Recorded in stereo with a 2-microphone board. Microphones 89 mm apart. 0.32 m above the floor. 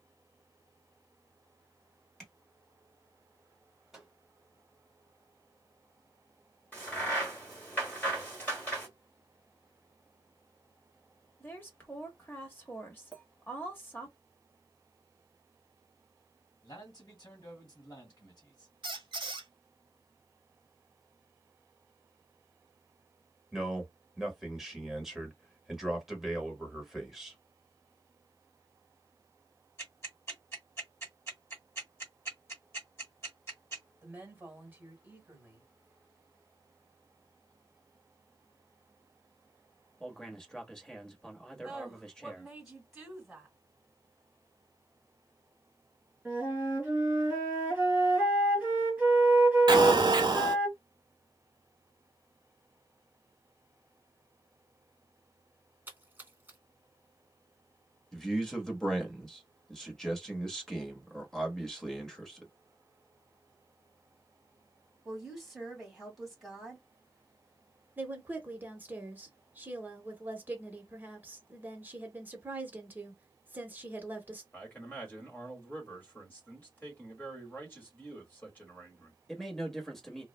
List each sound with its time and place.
2.2 s tapping: 5° left (ahead or behind), 2 m
3.9 s a microwave: 5° right (ahead or behind), 1.4 m
6.7 s a crack: 20° left (ahead or behind), 1.7 m
11.4 s a woman speaking: 20° left (ahead or behind), 1.0 m
13.1 s a clink: 15° left (ahead or behind), 1.1 m
16.6 s a man speaking: 40° left (ahead or behind), 1.3 m
18.8 s a squeak: 65° right (ahead or behind), 0.9 m
23.5 s a man speaking: 5° right (ahead or behind), 1.1 m
29.8 s ticking: 30° left (ahead or behind), 1.3 m
34.0 s a woman speaking: 20° right (ahead or behind), 1.4 m
40.0 s a man speaking: 10° left (ahead or behind), 0.8 m
41.6 s a woman speaking: 5° right (ahead or behind), 2 m
46.2 s a flute: 15° right (ahead or behind), 1.9 m
49.7 s an explosion: 55° right (ahead or behind), 0.6 m
55.9 s a splash: 25° right (ahead or behind), 1.1 m
58.1 s a man speaking: 5° left (ahead or behind), 0.9 m
65.0 s a woman speaking: centre (ahead or behind), 1.9 m
68.0 s a woman speaking: 20° right (ahead or behind), 0.9 m
74.5 s a man speaking: 20° left (ahead or behind), 1.4 m
79.3 s a man speaking: 5° left (ahead or behind), 0.8 m